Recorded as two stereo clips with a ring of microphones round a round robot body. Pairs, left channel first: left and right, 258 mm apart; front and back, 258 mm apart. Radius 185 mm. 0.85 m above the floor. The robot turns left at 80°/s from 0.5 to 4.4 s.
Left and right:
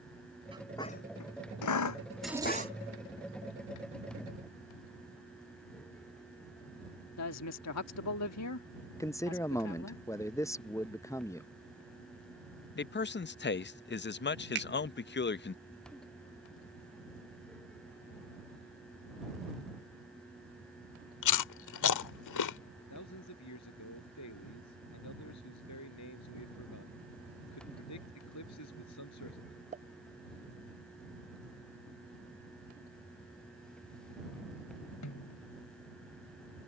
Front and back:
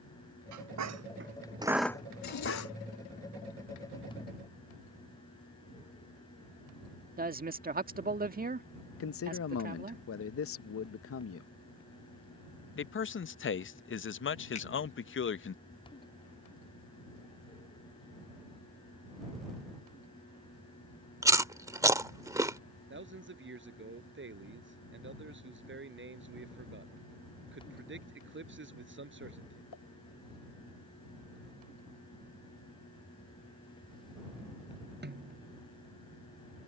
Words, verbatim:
Does Mister Huxtable live here? Consider a moment traveler? whether this would become you. A person's taste is as much his own peculiar con- Thousands of years ago, Thales, and others whose very names we have forgotten, could predict eclipses with some certainty.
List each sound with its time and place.
0.5 s a squeak: 165° right; by 2.7 s 20° left
2.1 s a zipper: 10° left; by 3.0 s 55° right
7.2 s a woman speaking: 125° left
9.0 s a man speaking: 10° left
12.8 s a man speaking: 40° left
14.6 s a finger snap: 60° right
21.2 s chewing: 100° left
22.9 s a man speaking: 135° left
29.7 s a pop: 25° right
35.0 s a snare drum: 130° left